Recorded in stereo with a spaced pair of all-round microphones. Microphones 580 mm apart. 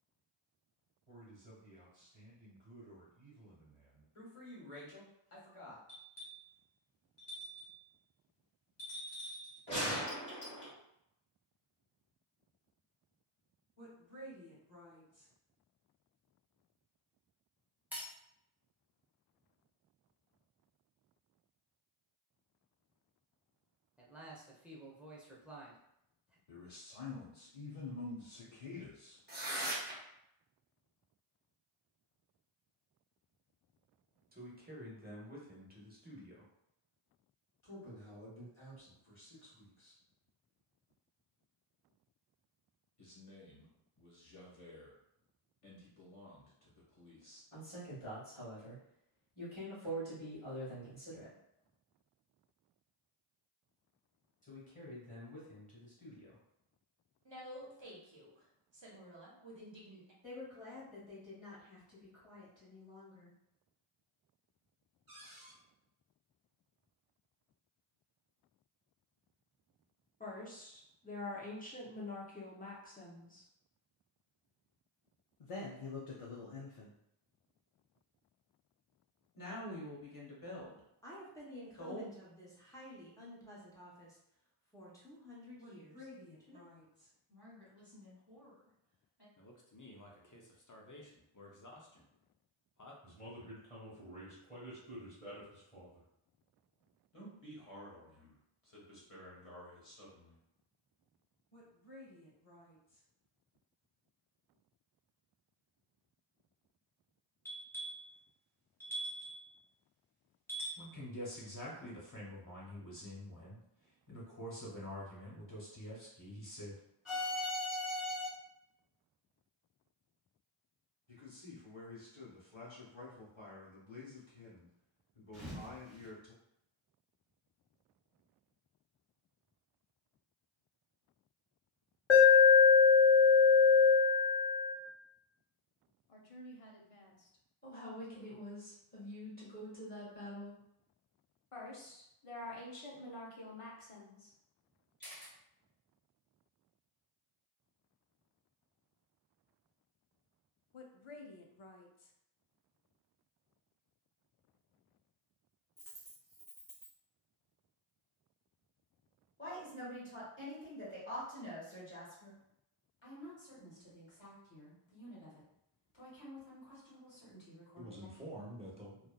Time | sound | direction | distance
1.1 | a man speaking | 65° right (ahead or behind) | 1.1 m
4.2 | a man speaking | 60° left (ahead or behind) | 1.2 m
5.9 | a bell | 50° left (ahead or behind) | 1.0 m
9.7 | a gunshot | 50° left (ahead or behind) | 1.7 m
13.8 | a woman speaking | 45° left (ahead or behind) | 1.5 m
17.9 | breaking glass | 5° right (ahead or behind) | 0.7 m
24.0 | a man speaking | centre (ahead or behind) | 0.6 m
26.5 | a man speaking | 85° left | 0.7 m
29.3 | tearing paper | 20° right (ahead or behind) | 0.5 m
34.3 | a man speaking | 15° right (ahead or behind) | 0.7 m
37.6 | a man speaking | 55° left (ahead or behind) | 1.1 m
43.0 | a man speaking | 70° left (ahead or behind) | 1.0 m
47.5 | a man speaking | 50° left (ahead or behind) | 1.1 m
54.4 | a man speaking | 15° left (ahead or behind) | 1.1 m
57.2 | a woman speaking | 50° right (ahead or behind) | 0.9 m
60.2 | a woman speaking | 60° left (ahead or behind) | 1.4 m
65.1 | a cupboard door | 35° right (ahead or behind) | 1.4 m
70.2 | a woman speaking | 15° left (ahead or behind) | 0.5 m
75.4 | a man speaking | 70° left (ahead or behind) | 0.6 m
79.3 | a woman speaking | 35° left (ahead or behind) | 1.0 m
81.0 | a woman speaking | 5° left (ahead or behind) | 0.7 m
85.6 | a woman speaking | 20° left (ahead or behind) | 1.2 m
87.3 | a woman speaking | 45° left (ahead or behind) | 1.5 m
89.4 | a man speaking | 35° left (ahead or behind) | 0.5 m
93.0 | a man speaking | 5° left (ahead or behind) | 1.4 m
97.1 | a man speaking | 65° left (ahead or behind) | 1.3 m
101.5 | a woman speaking | 80° left | 1.2 m
107.5 | a bell | 5° left (ahead or behind) | 0.7 m
110.8 | a man speaking | 35° left (ahead or behind) | 1.0 m
117.0 | a violin | 55° left (ahead or behind) | 1.1 m
121.1 | a man speaking | 50° left (ahead or behind) | 1.2 m
125.3 | a thud | centre (ahead or behind) | 1.2 m
132.1 | an alarm | 55° left (ahead or behind) | 0.6 m
136.1 | a woman speaking | 75° left (ahead or behind) | 0.7 m
137.6 | a woman speaking | 15° left (ahead or behind) | 1.4 m
141.5 | a woman speaking | 65° left (ahead or behind) | 0.8 m
145.0 | a camera shutter | 35° left (ahead or behind) | 1.1 m
150.7 | a woman speaking | 60° left (ahead or behind) | 0.5 m
155.8 | a dropped coin | 15° right (ahead or behind) | 1.3 m
159.4 | a woman speaking | 20° left (ahead or behind) | 1.3 m
163.0 | a woman speaking | 50° left (ahead or behind) | 1.6 m
167.8 | a man speaking | 10° right (ahead or behind) | 0.7 m